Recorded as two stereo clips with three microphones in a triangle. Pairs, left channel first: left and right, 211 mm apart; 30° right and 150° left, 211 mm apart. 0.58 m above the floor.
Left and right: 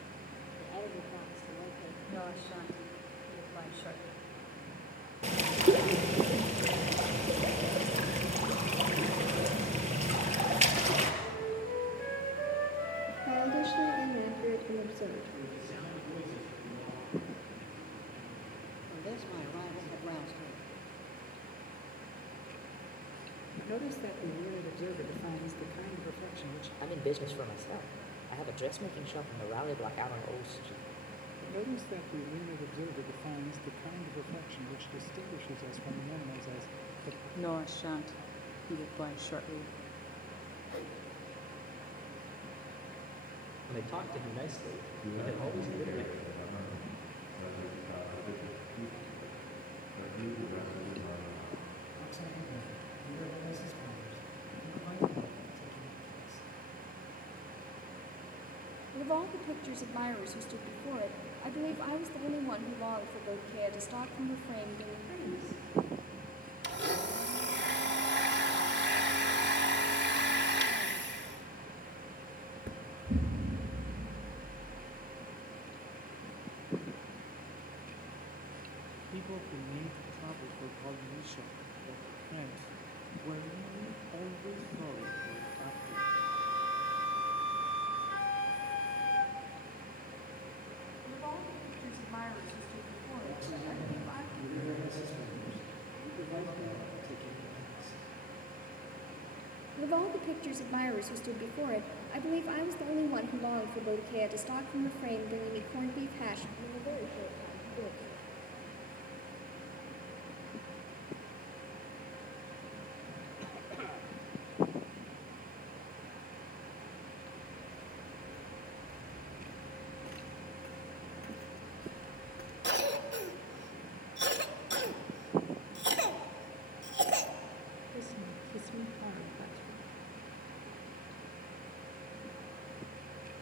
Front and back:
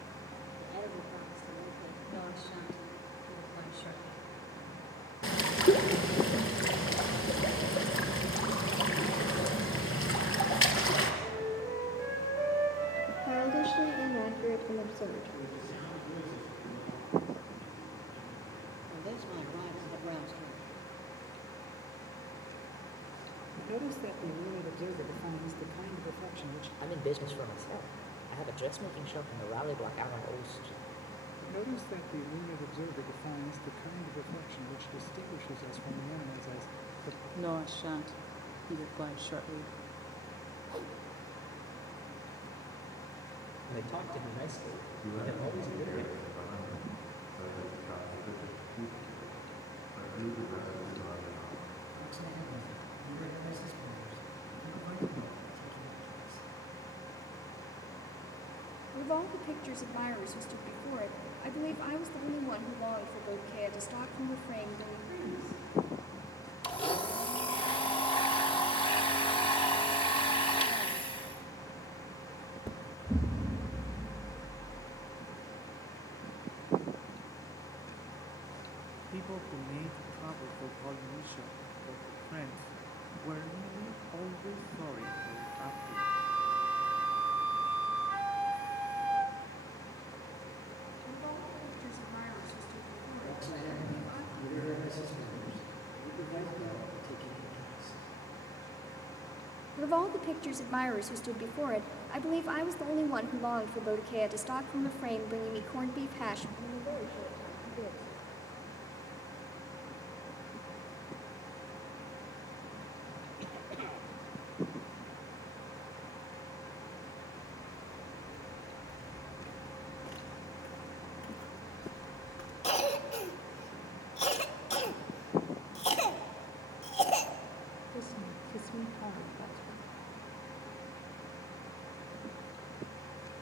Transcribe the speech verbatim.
Childishly inaccurate and absurd. Well, this might arrive at Brown Street. Notice that the learned observer defines the kind of reflection which... I'm in business for myself. I have a dressmaking shop in the Raleigh block out on Old Street. Notice that the learned observer defines the kind of reflection which distinguishes us from the animals as... No, I shan't, he replied shortly. And I talked to him nicely. He had always been here. Of all the picture's admirers who stood before it, I believe I was the only one who longed for Beaucaire to stop from her frame during praise. People who made trouble for Polynesia or friends were really always sorry for it after. Of all the picture's admirers who stood before it, I believe I was the only one who longed for Beaucaire to stalk from her frame, bringing me corned beef hash in a very short time.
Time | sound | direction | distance
0.6 | a woman speaking | 145° left | 1.0 m
2.1 | a woman speaking | 10° left | 2.5 m
5.2 | a bird | 30° right | 2.5 m
11.2 | a flute | 70° left | 7.5 m
13.3 | a woman speaking | 75° right | 1.4 m
15.3 | a man speaking | 40° right | 6 m
18.9 | a man speaking | 135° left | 1.2 m
23.6 | a man speaking | 110° left | 1.7 m
26.8 | a man speaking | 30° left | 1.6 m
31.4 | a man speaking | 50° right | 1.0 m
37.4 | a woman speaking | 125° left | 0.6 m
40.7 | a whoosh | 85° left | 1.0 m
43.7 | a man speaking | 5° right | 2 m
45.0 | a man speaking | 45° left | 4 m
52.0 | a man speaking | 145° left | 5 m
58.9 | a woman speaking | 45° right | 1.4 m
65.1 | a woman speaking | 125° left | 2.5 m
66.6 | a blender | 90° right | 1.6 m
73.1 | an explosion | 120° right | 1.0 m
79.1 | a man speaking | 130° right | 0.8 m
85.0 | a flute | 65° left | 1.4 m
91.1 | a woman speaking | 5° left | 4 m
93.2 | a man speaking | 35° right | 9 m
99.8 | a woman speaking | 120° right | 1.4 m
106.6 | a woman speaking | 35° left | 2 m
113.4 | a cough | 165° right | 0.9 m
117.1 | footsteps | 50° right | 5 m
122.6 | a cough | 85° right | 1.4 m
127.9 | a woman speaking | 70° right | 1.4 m